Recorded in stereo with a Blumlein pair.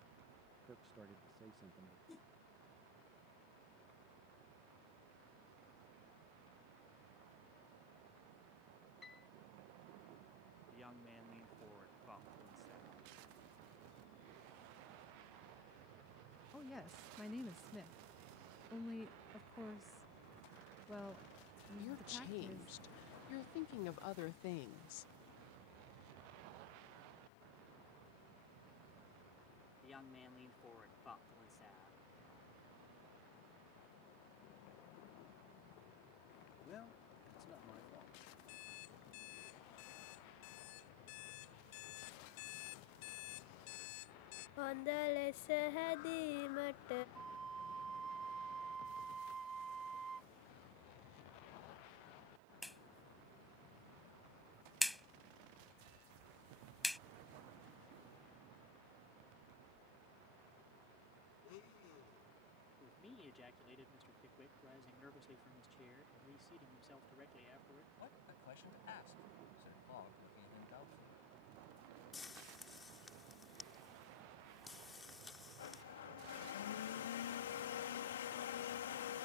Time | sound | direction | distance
0.6 | a man speaking | 15° right | ?
2.1 | a whoosh | 15° left | ?
9.0 | a piano | 15° left | ?
10.7 | a woman speaking | 5° left | ?
16.5 | a woman speaking | 10° left | ?
21.8 | a woman speaking | 45° left | ?
29.8 | a woman speaking | 15° left | ?
36.6 | a man speaking | 30° left | ?
38.5 | an alarm clock | 45° left | ?
44.6 | singing | 45° left | ?
47.1 | a flute | 15° right | ?
52.6 | a clap | 5° left | ?
61.4 | a blender | 45° left | ?
62.8 | a man speaking | 15° left | ?
68.0 | a man speaking | 55° left | ?
72.1 | frying | 15° left | ?
75.6 | a blender | 60° left | ?